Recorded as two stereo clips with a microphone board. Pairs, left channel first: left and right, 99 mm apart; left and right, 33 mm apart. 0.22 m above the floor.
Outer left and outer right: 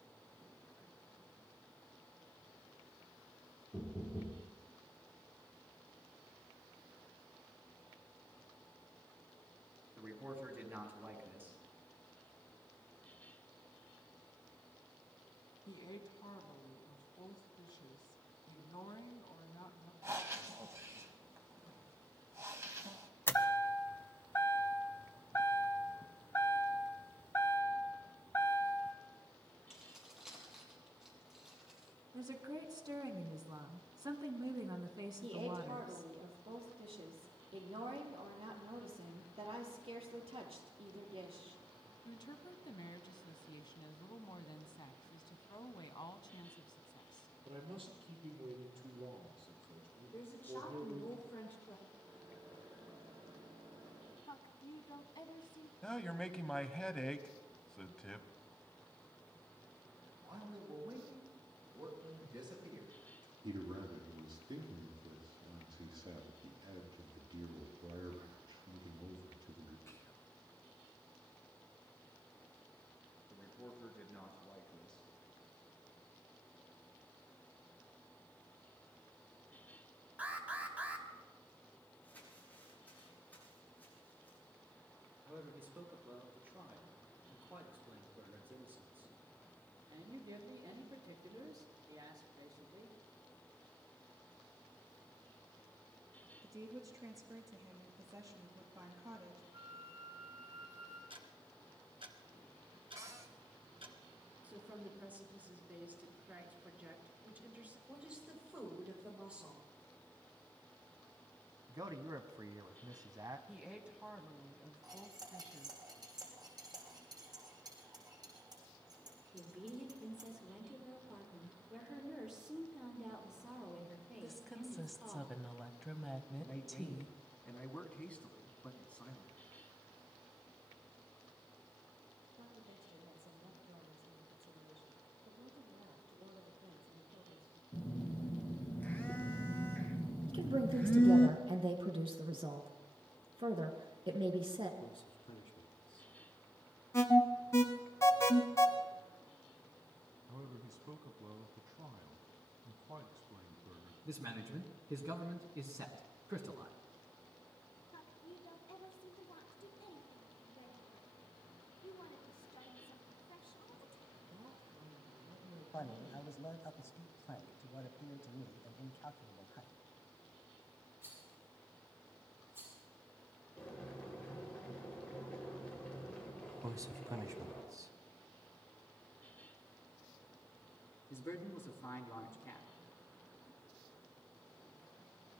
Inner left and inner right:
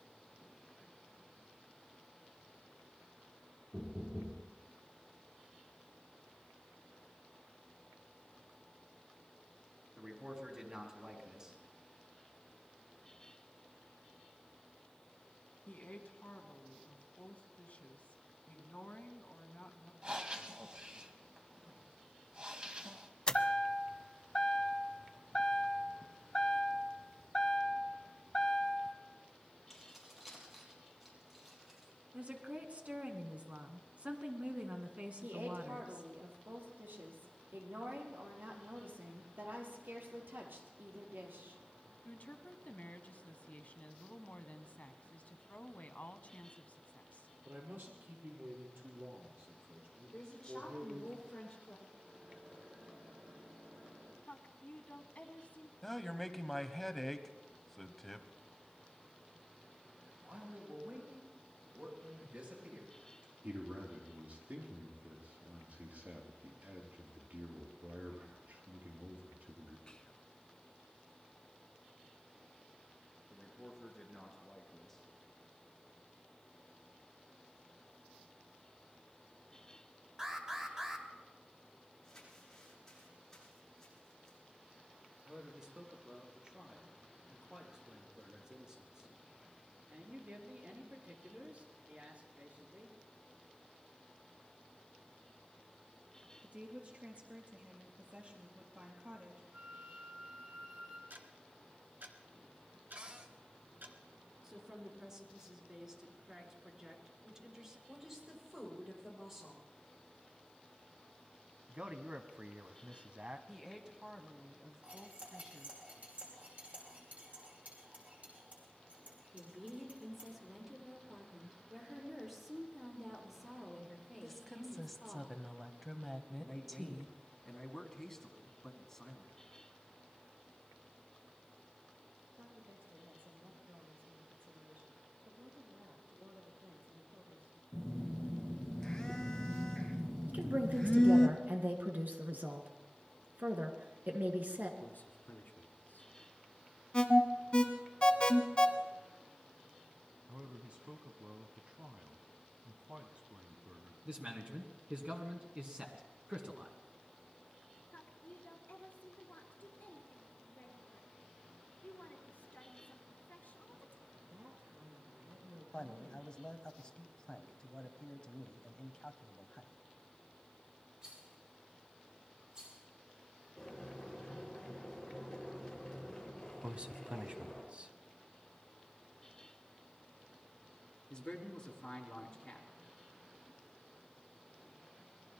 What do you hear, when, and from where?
3.7 s knocking: 5° right (ahead or behind), 6 m
10.0 s a man speaking: 20° right (ahead or behind), 4.5 m
15.7 s a woman speaking: 45° left (ahead or behind), 2.5 m
20.0 s breathing: 30° right (ahead or behind), 1.7 m
23.3 s a chime: 25° left (ahead or behind), 0.8 m
29.7 s keys jangling: 5° right (ahead or behind), 5 m
32.1 s a woman speaking: 40° right (ahead or behind), 2.5 m
35.2 s a woman speaking: 75° right (ahead or behind), 5 m
42.0 s a woman speaking: 45° left (ahead or behind), 1.3 m
47.5 s a man speaking: 70° right (ahead or behind), 6.5 m
50.1 s a woman speaking: 20° left (ahead or behind), 7.5 m
51.9 s a microwave: 45° right (ahead or behind), 7.5 m
54.2 s a woman speaking: 50° left (ahead or behind), 2 m
55.8 s a man speaking: 10° left (ahead or behind), 1.2 m
60.2 s a man speaking: 50° right (ahead or behind), 9.5 m
63.4 s a man speaking: 50° right (ahead or behind), 4.5 m
69.9 s whispering: 30° left (ahead or behind), 2 m
73.3 s a man speaking: 10° left (ahead or behind), 3 m
80.2 s an alarm: 15° right (ahead or behind), 2.5 m
82.0 s crumpling: 15° left (ahead or behind), 8 m
85.2 s a man speaking: 20° right (ahead or behind), 5 m
89.9 s a man speaking: 40° right (ahead or behind), 4.5 m
96.4 s a woman speaking: 35° right (ahead or behind), 4.5 m
99.5 s a flute: 65° right (ahead or behind), 6 m
101.1 s ticking: 60° right (ahead or behind), 1.9 m
103.0 s a cupboard door: 35° right (ahead or behind), 2 m
104.4 s a woman speaking: 15° right (ahead or behind), 3.5 m
107.9 s a woman speaking: 10° right (ahead or behind), 7.5 m
111.7 s a man speaking: 40° right (ahead or behind), 1.4 m
113.5 s a woman speaking: 10° right (ahead or behind), 1.5 m
114.8 s cutlery clinking: 40° right (ahead or behind), 6 m
119.3 s a woman speaking: 10° right (ahead or behind), 5.5 m
124.2 s a woman speaking: centre (ahead or behind), 1.4 m
126.4 s a man speaking: 15° left (ahead or behind), 1.9 m
132.4 s a woman speaking: 75° right (ahead or behind), 5 m
137.7 s a phone buzzing: 15° left (ahead or behind), 2.5 m
140.3 s a woman speaking: 60° right (ahead or behind), 3 m
144.8 s a man speaking: 65° left (ahead or behind), 2.5 m
146.9 s an alarm: 30° left (ahead or behind), 1.8 m
150.3 s a man speaking: 35° right (ahead or behind), 1.3 m
154.1 s a man speaking: 35° right (ahead or behind), 2.5 m
157.9 s a woman speaking: 55° left (ahead or behind), 4 m
164.1 s a man speaking: 55° right (ahead or behind), 4 m
165.7 s a man speaking: 25° left (ahead or behind), 1.3 m
171.0 s a rattle: 25° right (ahead or behind), 8.5 m
173.6 s boiling: 10° left (ahead or behind), 6 m
176.6 s a man speaking: 35° right (ahead or behind), 1.2 m
181.1 s a man speaking: 25° left (ahead or behind), 4 m